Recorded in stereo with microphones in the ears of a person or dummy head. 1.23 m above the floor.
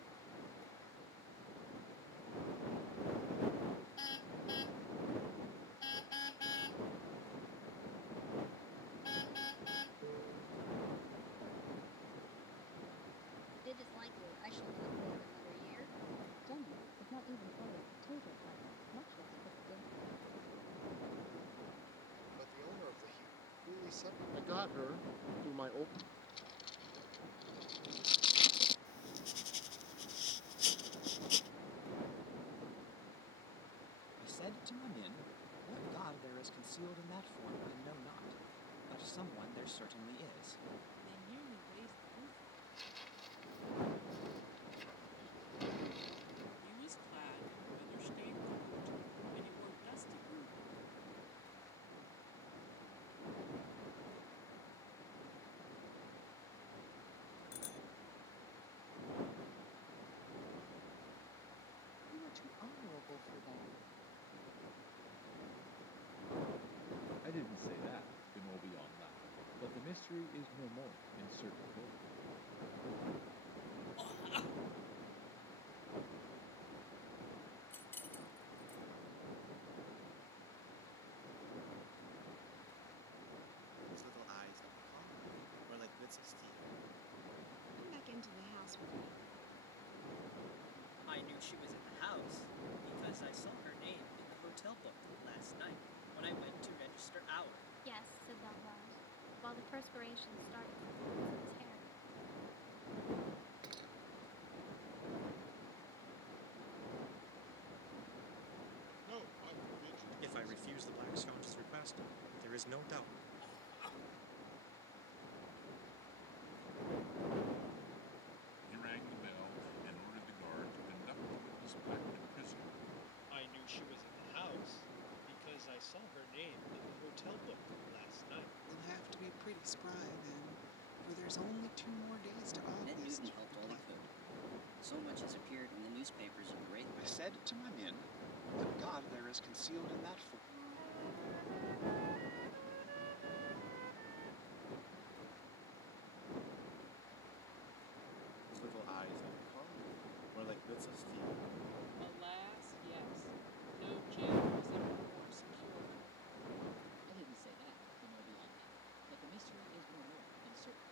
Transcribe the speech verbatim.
It is likely I shall not live another year. January is not even part of the total pattern, much less fifteen. But the owner of the fully separate. I got her through my open. I said to Manin, what god there is concealed in that form I know not, but someone there certainly is. They nearly raised the roof. He was clad in a weather-stained coat, and he wore dusty boots. You are too honorable for that. I didn't say that, de Maubuon laughed, but the mystery is no more in certain gold. Those little eyes of the collar were like bits of steel. Come back into the house with me. I knew she was in the house because I saw her name in the hotel book last night when I went to register hour. Yes, said Danglars, while the perspiration started from the roots of his hair. No, I forbid you. If I refuse the Black Scoundrel's request, there is no doubt. He rang the bell and ordered the guard to conduct the witness back to the prison. I knew she was in the house because I saw her name in the hotel book last night. You'll have to be pretty spry then, for there's only two more days to August. Ned Newton helped all he could. So much has appeared in the newspapers of great... I said to Manin, what god there is concealed in that form. His little eyes of the collar were like bits of steel. Alas, yes. No jail was ever more secure. I didn't say that, de Maubuon, but the mystery is no more uncertain.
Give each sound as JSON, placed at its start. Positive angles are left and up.
{"t": 4.0, "sound": "a car horn", "side_deg": 20}
{"t": 10.0, "sound": "a piano", "side_deg": -60}
{"t": 13.6, "sound": "a woman speaking", "side_deg": -5}
{"t": 16.5, "sound": "a woman speaking", "side_deg": 20}
{"t": 22.4, "sound": "a man speaking", "side_deg": -50}
{"t": 24.3, "sound": "a man speaking", "side_deg": -10}
{"t": 25.9, "sound": "tape being pulled", "side_deg": 30}
{"t": 28.9, "sound": "writing", "side_deg": 70}
{"t": 34.2, "sound": "a man speaking", "side_deg": 20}
{"t": 41.0, "sound": "a woman speaking", "side_deg": -30}
{"t": 42.5, "sound": "tearing paper", "side_deg": 0}
{"t": 46.6, "sound": "a woman speaking", "side_deg": 55}
{"t": 57.5, "sound": "a bicycle bell", "side_deg": 60}
{"t": 62.1, "sound": "a woman speaking", "side_deg": 20}
{"t": 67.2, "sound": "a man speaking", "side_deg": 10}
{"t": 74.0, "sound": "a man speaking", "side_deg": 40}
{"t": 77.7, "sound": "keys jangling", "side_deg": 15}
{"t": 83.9, "sound": "a man speaking", "side_deg": -80}
{"t": 87.8, "sound": "a woman speaking", "side_deg": -40}
{"t": 91.1, "sound": "a woman speaking", "side_deg": 70}
{"t": 97.8, "sound": "a woman speaking", "side_deg": 10}
{"t": 103.6, "sound": "cutlery clinking", "side_deg": -25}
{"t": 108.9, "sound": "a man speaking", "side_deg": -35}
{"t": 110.2, "sound": "a man speaking", "side_deg": -65}
{"t": 113.4, "sound": "a man speaking", "side_deg": 30}
{"t": 118.7, "sound": "a man speaking", "side_deg": 60}
{"t": 123.3, "sound": "a woman speaking", "side_deg": 40}
{"t": 128.7, "sound": "a woman speaking", "side_deg": 65}
{"t": 132.8, "sound": "a man speaking", "side_deg": -50}
{"t": 137.0, "sound": "a man speaking", "side_deg": -5}
{"t": 140.5, "sound": "a flute", "side_deg": -55}
{"t": 148.5, "sound": "a man speaking", "side_deg": 30}
{"t": 152.0, "sound": "a woman speaking", "side_deg": -35}
{"t": 157.1, "sound": "a man speaking", "side_deg": -40}